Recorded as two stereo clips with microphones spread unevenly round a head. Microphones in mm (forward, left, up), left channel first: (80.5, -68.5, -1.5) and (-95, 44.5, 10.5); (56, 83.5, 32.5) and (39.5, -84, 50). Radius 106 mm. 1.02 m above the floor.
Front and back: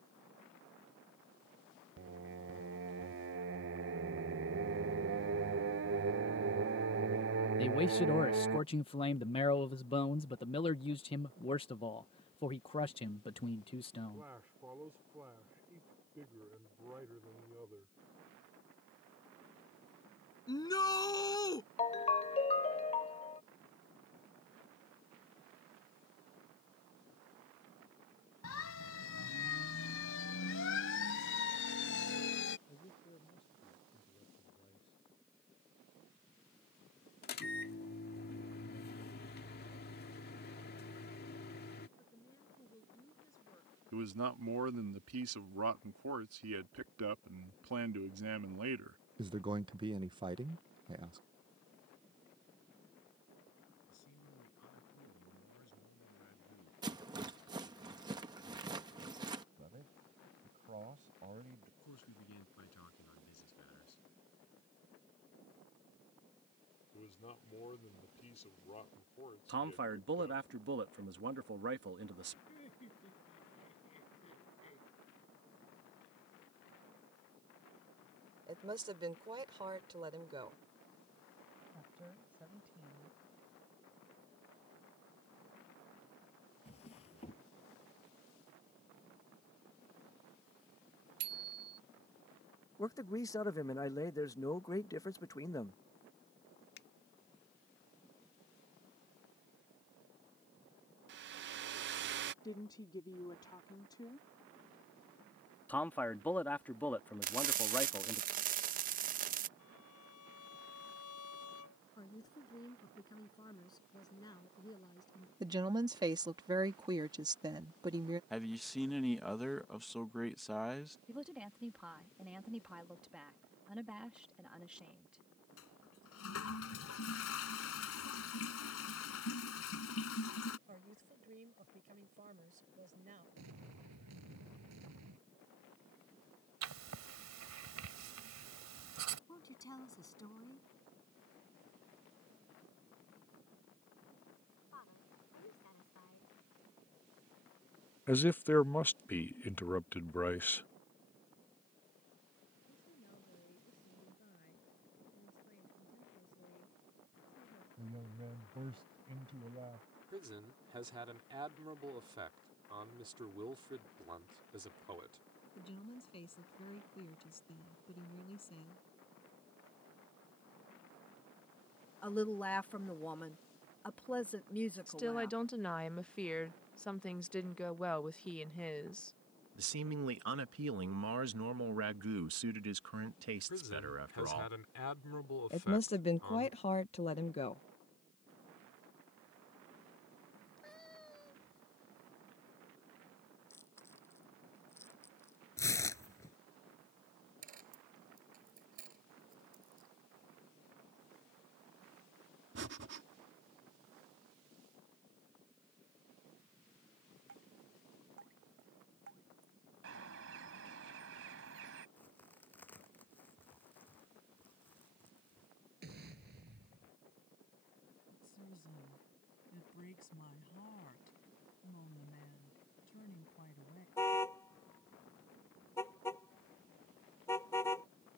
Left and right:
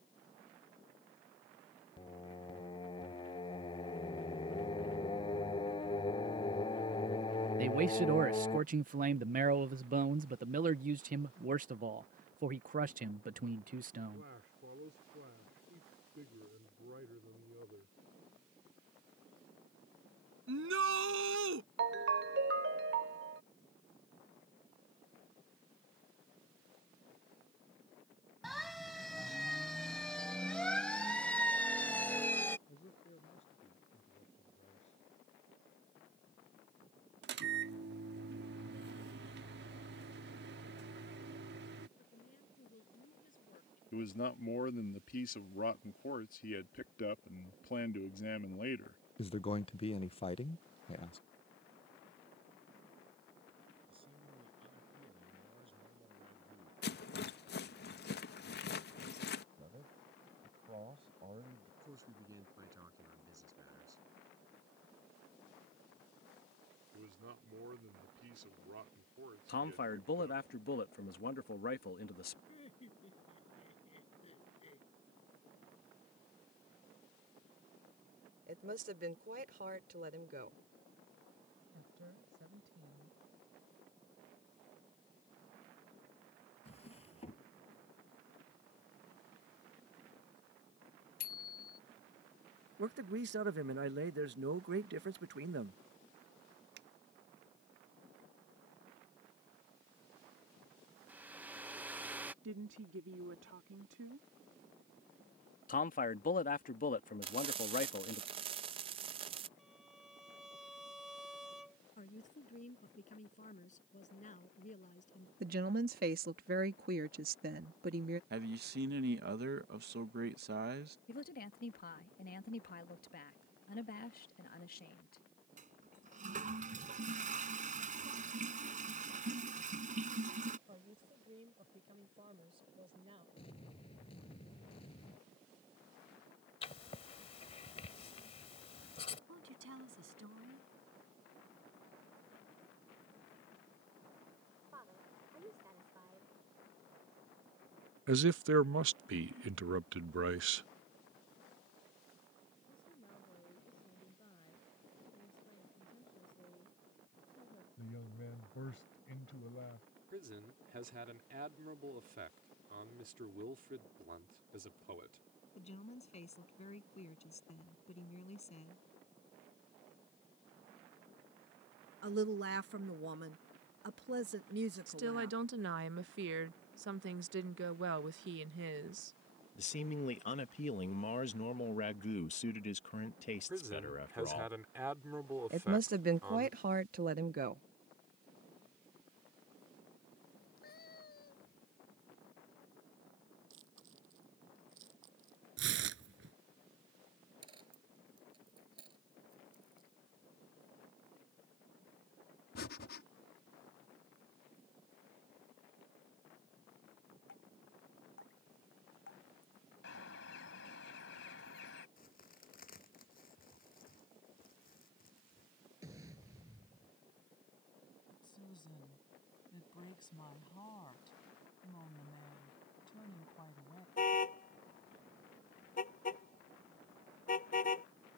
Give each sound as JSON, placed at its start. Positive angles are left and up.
{"t": 2.0, "sound": "singing", "azimuth_deg": 135}
{"t": 7.6, "sound": "a man speaking", "azimuth_deg": -80}
{"t": 14.1, "sound": "a man speaking", "azimuth_deg": -135}
{"t": 20.5, "sound": "a shout", "azimuth_deg": -105}
{"t": 21.8, "sound": "a ringtone", "azimuth_deg": -95}
{"t": 28.4, "sound": "a siren", "azimuth_deg": -5}
{"t": 32.7, "sound": "a man speaking", "azimuth_deg": 35}
{"t": 37.2, "sound": "a microwave", "azimuth_deg": -80}
{"t": 42.0, "sound": "a woman speaking", "azimuth_deg": 45}
{"t": 43.9, "sound": "a man speaking", "azimuth_deg": 125}
{"t": 49.2, "sound": "a man speaking", "azimuth_deg": 85}
{"t": 53.9, "sound": "a man speaking", "azimuth_deg": -40}
{"t": 56.8, "sound": "a rattle", "azimuth_deg": 75}
{"t": 59.6, "sound": "a man speaking", "azimuth_deg": -160}
{"t": 61.8, "sound": "a man speaking", "azimuth_deg": -25}
{"t": 66.9, "sound": "a man speaking", "azimuth_deg": -95}
{"t": 69.5, "sound": "a man speaking", "azimuth_deg": 105}
{"t": 72.5, "sound": "laughter", "azimuth_deg": 30}
{"t": 78.5, "sound": "a woman speaking", "azimuth_deg": -145}
{"t": 81.7, "sound": "a woman speaking", "azimuth_deg": -130}
{"t": 86.7, "sound": "a drawer", "azimuth_deg": 30}
{"t": 91.2, "sound": "a bicycle bell", "azimuth_deg": 130}
{"t": 92.8, "sound": "a man speaking", "azimuth_deg": -105}
{"t": 96.8, "sound": "a finger snap", "azimuth_deg": -75}
{"t": 101.1, "sound": "a hair dryer", "azimuth_deg": 180}
{"t": 102.4, "sound": "a woman speaking", "azimuth_deg": -105}
{"t": 105.7, "sound": "a man speaking", "azimuth_deg": 50}
{"t": 107.2, "sound": "frying", "azimuth_deg": -160}
{"t": 109.6, "sound": "a violin", "azimuth_deg": -10}
{"t": 112.0, "sound": "a woman speaking", "azimuth_deg": 40}
{"t": 115.4, "sound": "a woman speaking", "azimuth_deg": -140}
{"t": 118.3, "sound": "a man speaking", "azimuth_deg": -120}
{"t": 121.1, "sound": "a woman speaking", "azimuth_deg": 60}
{"t": 125.6, "sound": "a toilet flushing", "azimuth_deg": -55}
{"t": 130.7, "sound": "a woman speaking", "azimuth_deg": -160}
{"t": 133.3, "sound": "an explosion", "azimuth_deg": 150}
{"t": 136.6, "sound": "writing", "azimuth_deg": 145}
{"t": 139.3, "sound": "a woman speaking", "azimuth_deg": -105}
{"t": 144.7, "sound": "a woman speaking", "azimuth_deg": -25}
{"t": 148.1, "sound": "a man speaking", "azimuth_deg": -115}
{"t": 152.7, "sound": "a woman speaking", "azimuth_deg": 20}
{"t": 157.8, "sound": "a man speaking", "azimuth_deg": 80}
{"t": 160.1, "sound": "a man speaking", "azimuth_deg": -145}
{"t": 165.6, "sound": "a woman speaking", "azimuth_deg": 35}
{"t": 172.0, "sound": "a woman speaking", "azimuth_deg": -115}
{"t": 174.9, "sound": "a woman speaking", "azimuth_deg": -120}
{"t": 179.6, "sound": "a man speaking", "azimuth_deg": 130}
{"t": 183.5, "sound": "a man speaking", "azimuth_deg": -20}
{"t": 185.5, "sound": "a woman speaking", "azimuth_deg": -80}
{"t": 190.3, "sound": "a cat meowing", "azimuth_deg": 55}
{"t": 193.5, "sound": "chewing", "azimuth_deg": -110}
{"t": 195.6, "sound": "tearing paper", "azimuth_deg": -110}
{"t": 197.4, "sound": "a dropped coin", "azimuth_deg": -165}
{"t": 202.6, "sound": "breathing", "azimuth_deg": 110}
{"t": 207.3, "sound": "dripping", "azimuth_deg": 110}
{"t": 209.8, "sound": "a bird", "azimuth_deg": 115}
{"t": 212.0, "sound": "a crack", "azimuth_deg": 50}
{"t": 215.8, "sound": "an explosion", "azimuth_deg": -170}
{"t": 218.1, "sound": "a woman speaking", "azimuth_deg": 20}
{"t": 224.0, "sound": "a car horn", "azimuth_deg": 45}